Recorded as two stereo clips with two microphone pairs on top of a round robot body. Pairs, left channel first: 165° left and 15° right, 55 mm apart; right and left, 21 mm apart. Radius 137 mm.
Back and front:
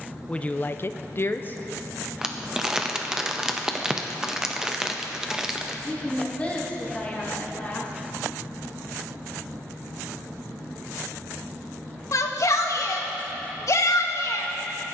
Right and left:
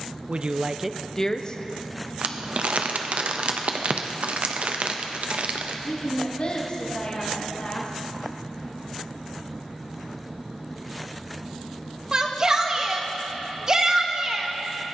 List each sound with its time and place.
0.3 s a woman speaking: 90° left, 0.8 m; by 2.1 s 125° right, 1.3 m
2.2 s crumpling: 65° left, 0.7 m
5.8 s a woman speaking: 125° right, 2.5 m
12.1 s a shout: 150° left, 1.6 m